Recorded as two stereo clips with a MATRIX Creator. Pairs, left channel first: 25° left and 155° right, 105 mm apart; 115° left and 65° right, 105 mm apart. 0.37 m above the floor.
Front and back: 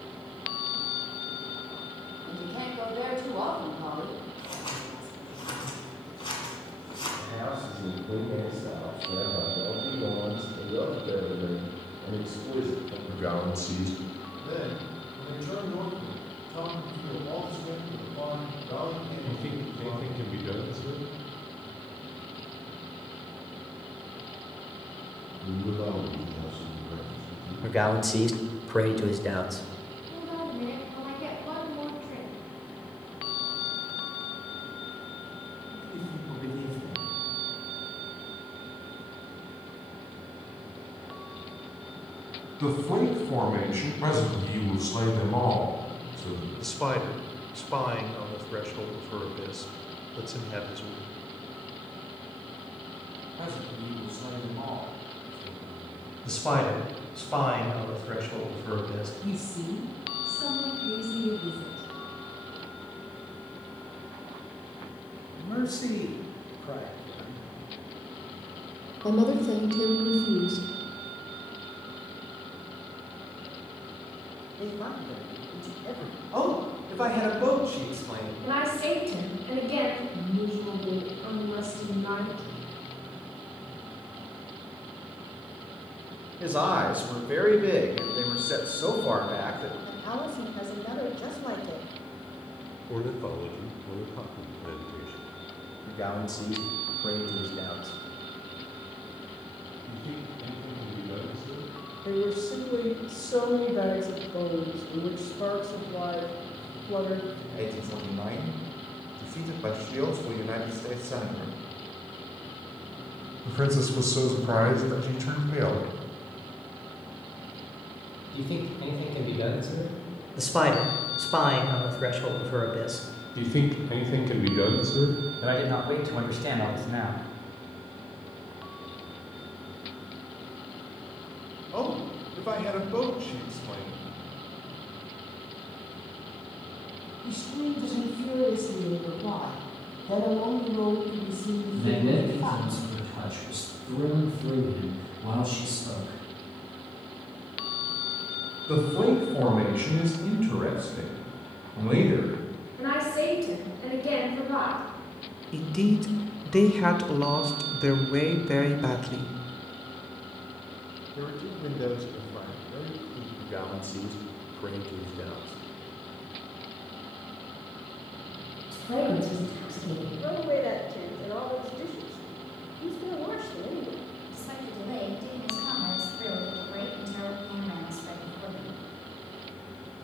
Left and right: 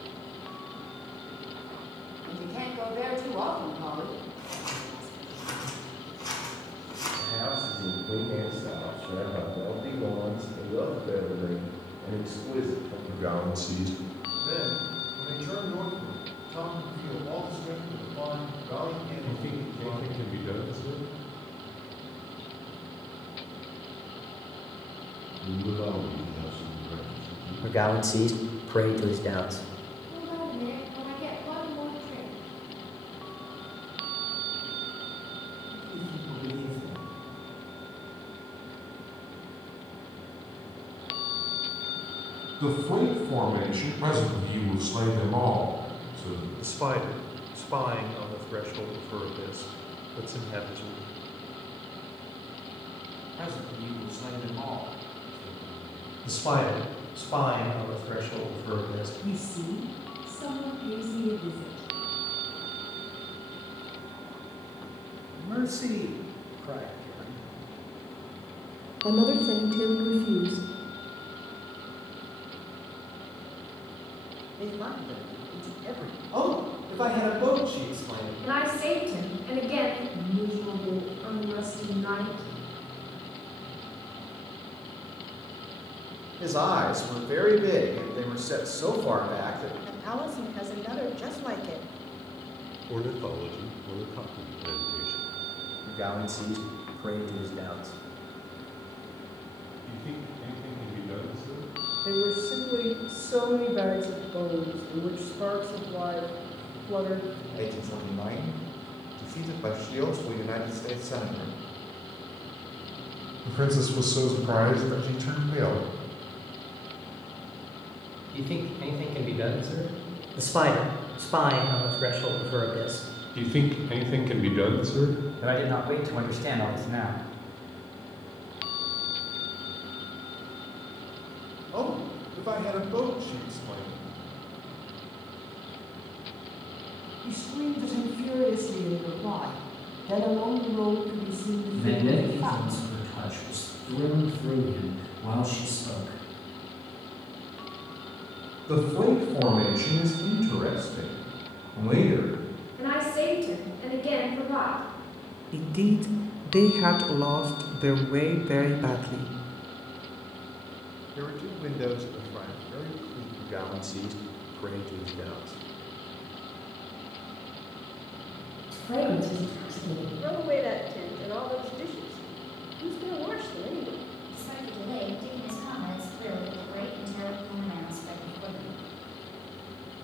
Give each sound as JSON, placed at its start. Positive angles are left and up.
{"t": 2.3, "sound": "a woman speaking", "azimuth_deg": -125, "distance_m": 2.5}
{"t": 4.4, "sound": "scissors", "azimuth_deg": 65, "distance_m": 1.7}
{"t": 7.2, "sound": "a man speaking", "azimuth_deg": -145, "distance_m": 1.7}
{"t": 13.1, "sound": "a man speaking", "azimuth_deg": -35, "distance_m": 1.9}
{"t": 14.4, "sound": "a man speaking", "azimuth_deg": 10, "distance_m": 2.0}
{"t": 19.2, "sound": "a man speaking", "azimuth_deg": 125, "distance_m": 1.2}
{"t": 25.4, "sound": "a man speaking", "azimuth_deg": 180, "distance_m": 1.7}
{"t": 27.6, "sound": "a man speaking", "azimuth_deg": 110, "distance_m": 0.9}
{"t": 30.1, "sound": "a woman speaking", "azimuth_deg": 125, "distance_m": 2.5}
{"t": 35.7, "sound": "a man speaking", "azimuth_deg": -45, "distance_m": 2.0}
{"t": 42.6, "sound": "a man speaking", "azimuth_deg": -95, "distance_m": 2.5}
{"t": 44.0, "sound": "a man speaking", "azimuth_deg": -30, "distance_m": 2.0}
{"t": 46.6, "sound": "a man speaking", "azimuth_deg": -60, "distance_m": 1.1}
{"t": 53.4, "sound": "a man speaking", "azimuth_deg": -145, "distance_m": 2.5}
{"t": 56.2, "sound": "a man speaking", "azimuth_deg": 105, "distance_m": 2.5}
{"t": 59.2, "sound": "a woman speaking", "azimuth_deg": 120, "distance_m": 4.5}
{"t": 65.3, "sound": "a man speaking", "azimuth_deg": -15, "distance_m": 1.6}
{"t": 69.0, "sound": "a woman speaking", "azimuth_deg": -5, "distance_m": 1.1}
{"t": 74.6, "sound": "a man speaking", "azimuth_deg": -20, "distance_m": 1.0}
{"t": 76.3, "sound": "a man speaking", "azimuth_deg": -95, "distance_m": 2.5}
{"t": 78.4, "sound": "a woman speaking", "azimuth_deg": -145, "distance_m": 3.0}
{"t": 80.1, "sound": "a woman speaking", "azimuth_deg": -140, "distance_m": 4.5}
{"t": 86.4, "sound": "a man speaking", "azimuth_deg": -95, "distance_m": 1.4}
{"t": 89.8, "sound": "a woman speaking", "azimuth_deg": 25, "distance_m": 1.1}
{"t": 92.9, "sound": "a man speaking", "azimuth_deg": 25, "distance_m": 0.8}
{"t": 95.9, "sound": "a man speaking", "azimuth_deg": -15, "distance_m": 1.4}
{"t": 99.9, "sound": "a man speaking", "azimuth_deg": -150, "distance_m": 1.4}
{"t": 102.0, "sound": "a woman speaking", "azimuth_deg": -5, "distance_m": 1.5}
{"t": 107.5, "sound": "a man speaking", "azimuth_deg": 150, "distance_m": 1.2}
{"t": 113.5, "sound": "a man speaking", "azimuth_deg": -105, "distance_m": 1.7}
{"t": 118.3, "sound": "a man speaking", "azimuth_deg": 5, "distance_m": 2.0}
{"t": 120.4, "sound": "a man speaking", "azimuth_deg": -75, "distance_m": 0.9}
{"t": 123.3, "sound": "a man speaking", "azimuth_deg": 5, "distance_m": 1.5}
{"t": 125.4, "sound": "a man speaking", "azimuth_deg": -115, "distance_m": 1.8}
{"t": 131.7, "sound": "a man speaking", "azimuth_deg": -55, "distance_m": 1.3}
{"t": 137.2, "sound": "a woman speaking", "azimuth_deg": 0, "distance_m": 2.0}
{"t": 141.7, "sound": "a man speaking", "azimuth_deg": 170, "distance_m": 2.0}
{"t": 148.7, "sound": "a man speaking", "azimuth_deg": -100, "distance_m": 1.8}
{"t": 152.8, "sound": "a woman speaking", "azimuth_deg": 75, "distance_m": 4.0}
{"t": 155.5, "sound": "a man speaking", "azimuth_deg": -55, "distance_m": 0.8}
{"t": 161.2, "sound": "a man speaking", "azimuth_deg": 20, "distance_m": 1.2}
{"t": 163.4, "sound": "a man speaking", "azimuth_deg": 5, "distance_m": 1.0}
{"t": 168.7, "sound": "a woman speaking", "azimuth_deg": 65, "distance_m": 5.0}
{"t": 170.2, "sound": "a woman speaking", "azimuth_deg": 25, "distance_m": 0.9}
{"t": 174.3, "sound": "a woman speaking", "azimuth_deg": -100, "distance_m": 3.0}